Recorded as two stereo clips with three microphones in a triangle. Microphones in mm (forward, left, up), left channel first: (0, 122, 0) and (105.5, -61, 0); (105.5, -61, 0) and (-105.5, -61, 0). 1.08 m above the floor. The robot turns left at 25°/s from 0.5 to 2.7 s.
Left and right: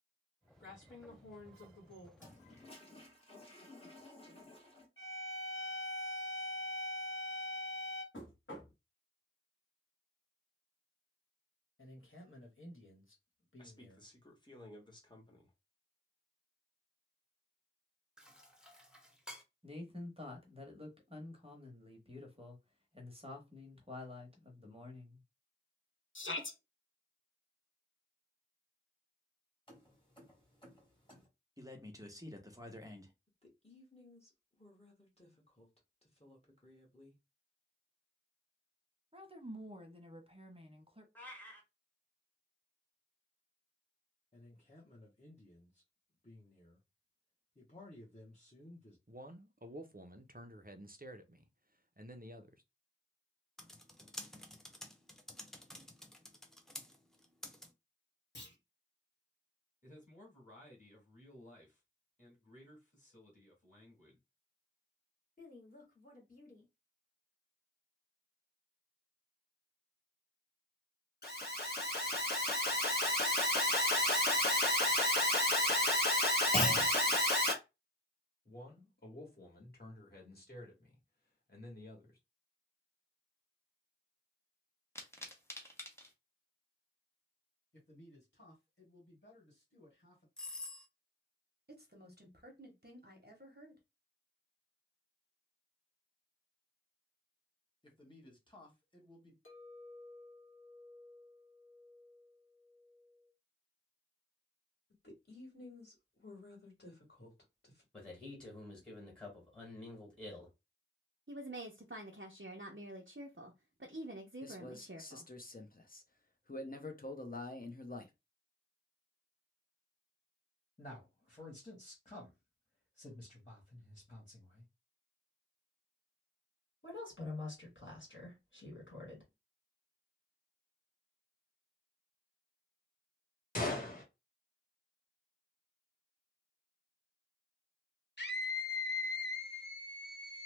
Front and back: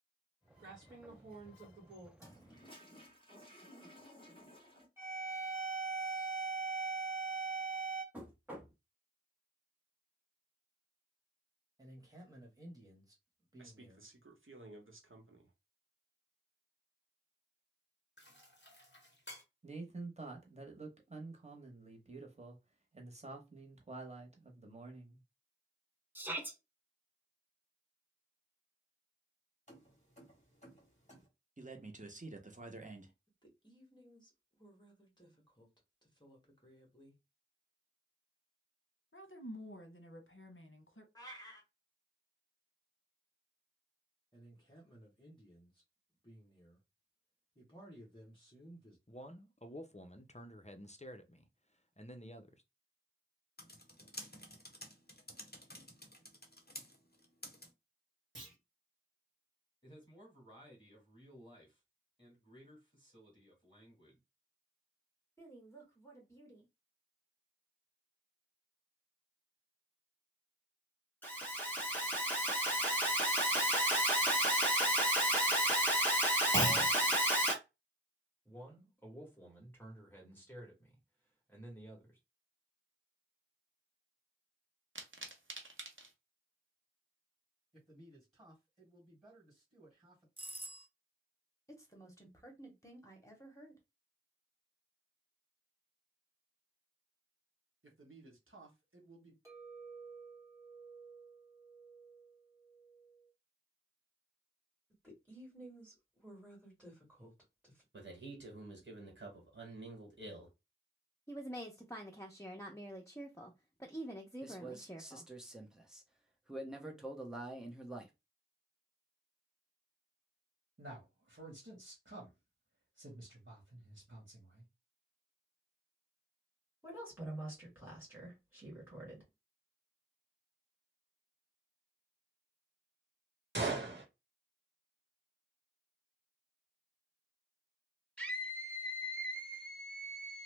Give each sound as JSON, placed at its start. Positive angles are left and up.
{"t": 0.6, "sound": "a woman speaking", "azimuth_deg": 150, "distance_m": 1.3}
{"t": 2.2, "sound": "a toilet flushing", "azimuth_deg": 75, "distance_m": 1.0}
{"t": 5.0, "sound": "a violin", "azimuth_deg": 105, "distance_m": 1.5}
{"t": 8.1, "sound": "knocking", "azimuth_deg": 95, "distance_m": 1.0}
{"t": 11.8, "sound": "a man speaking", "azimuth_deg": 110, "distance_m": 1.3}
{"t": 13.6, "sound": "a man speaking", "azimuth_deg": -175, "distance_m": 0.9}
{"t": 18.2, "sound": "dishes clattering", "azimuth_deg": 25, "distance_m": 0.7}
{"t": 19.6, "sound": "a man speaking", "azimuth_deg": -120, "distance_m": 0.9}
{"t": 26.1, "sound": "a shout", "azimuth_deg": 100, "distance_m": 0.7}
{"t": 29.7, "sound": "keys jangling", "azimuth_deg": 50, "distance_m": 1.4}
{"t": 31.6, "sound": "a man speaking", "azimuth_deg": -130, "distance_m": 0.7}
{"t": 33.3, "sound": "a woman speaking", "azimuth_deg": 65, "distance_m": 1.3}
{"t": 39.1, "sound": "a woman speaking", "azimuth_deg": 5, "distance_m": 0.8}
{"t": 41.1, "sound": "a cat meowing", "azimuth_deg": 45, "distance_m": 0.8}
{"t": 44.3, "sound": "a man speaking", "azimuth_deg": 65, "distance_m": 0.8}
{"t": 49.1, "sound": "a man speaking", "azimuth_deg": -45, "distance_m": 0.5}
{"t": 53.6, "sound": "typing on a keyboard", "azimuth_deg": 30, "distance_m": 0.6}
{"t": 58.4, "sound": "a clunk", "azimuth_deg": 95, "distance_m": 1.7}
{"t": 59.8, "sound": "a man speaking", "azimuth_deg": 65, "distance_m": 1.6}
{"t": 65.4, "sound": "a woman speaking", "azimuth_deg": 75, "distance_m": 1.5}
{"t": 71.2, "sound": "an alarm", "azimuth_deg": 80, "distance_m": 1.0}
{"t": 76.5, "sound": "a clunk", "azimuth_deg": 75, "distance_m": 1.3}
{"t": 78.5, "sound": "a man speaking", "azimuth_deg": 80, "distance_m": 1.5}
{"t": 85.0, "sound": "a pop", "azimuth_deg": -165, "distance_m": 0.7}
{"t": 87.7, "sound": "a man speaking", "azimuth_deg": 90, "distance_m": 1.8}
{"t": 90.4, "sound": "a doorbell", "azimuth_deg": -160, "distance_m": 0.5}
{"t": 91.7, "sound": "a woman speaking", "azimuth_deg": -75, "distance_m": 0.9}
{"t": 97.8, "sound": "a man speaking", "azimuth_deg": -175, "distance_m": 1.1}
{"t": 99.5, "sound": "a clink", "azimuth_deg": 105, "distance_m": 1.3}
{"t": 104.9, "sound": "a woman speaking", "azimuth_deg": 90, "distance_m": 1.6}
{"t": 107.9, "sound": "a man speaking", "azimuth_deg": -155, "distance_m": 1.2}
{"t": 111.3, "sound": "a woman speaking", "azimuth_deg": -80, "distance_m": 0.5}
{"t": 114.4, "sound": "a man speaking", "azimuth_deg": 95, "distance_m": 0.6}
{"t": 120.8, "sound": "a man speaking", "azimuth_deg": 175, "distance_m": 1.0}
{"t": 126.8, "sound": "a woman speaking", "azimuth_deg": 100, "distance_m": 1.8}
{"t": 133.6, "sound": "a gunshot", "azimuth_deg": 160, "distance_m": 0.9}
{"t": 138.2, "sound": "a scream", "azimuth_deg": 85, "distance_m": 1.1}